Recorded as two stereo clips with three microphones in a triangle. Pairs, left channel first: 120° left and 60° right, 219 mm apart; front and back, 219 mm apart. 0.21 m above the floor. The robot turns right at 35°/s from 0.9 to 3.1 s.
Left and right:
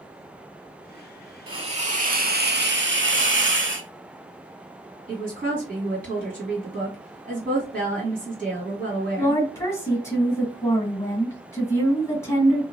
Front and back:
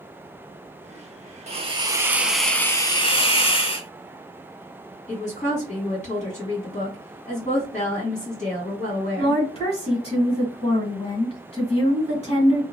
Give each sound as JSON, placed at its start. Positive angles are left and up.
{"t": 1.5, "sound": "a hiss", "azimuth_deg": -120, "distance_m": 0.5}
{"t": 5.1, "sound": "a woman speaking", "azimuth_deg": -40, "distance_m": 2.0}
{"t": 9.2, "sound": "a woman speaking", "azimuth_deg": 45, "distance_m": 1.5}